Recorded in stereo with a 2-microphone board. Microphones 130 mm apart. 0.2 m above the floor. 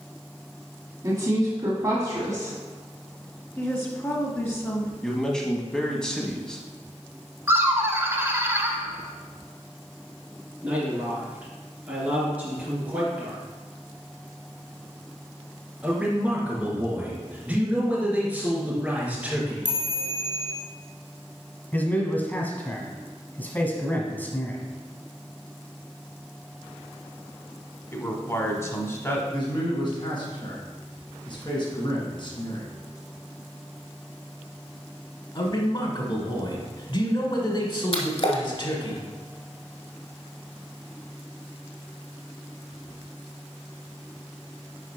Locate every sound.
1.0 s a woman speaking: 30° right (ahead or behind), 1.2 m
3.6 s a woman speaking: 20° left (ahead or behind), 1.0 m
5.0 s a man speaking: 5° left (ahead or behind), 1.0 m
7.5 s laughter: 20° right (ahead or behind), 1.0 m
10.6 s a man speaking: 10° right (ahead or behind), 3 m
15.8 s a man speaking: 10° right (ahead or behind), 2.5 m
19.6 s a chime: 80° right, 2.5 m
21.7 s a man speaking: 15° left (ahead or behind), 1.2 m
27.9 s a man speaking: 25° left (ahead or behind), 1.1 m
29.3 s a man speaking: 40° left (ahead or behind), 1.8 m
35.4 s a man speaking: 40° left (ahead or behind), 1.5 m
37.9 s a splash: 55° left (ahead or behind), 1.4 m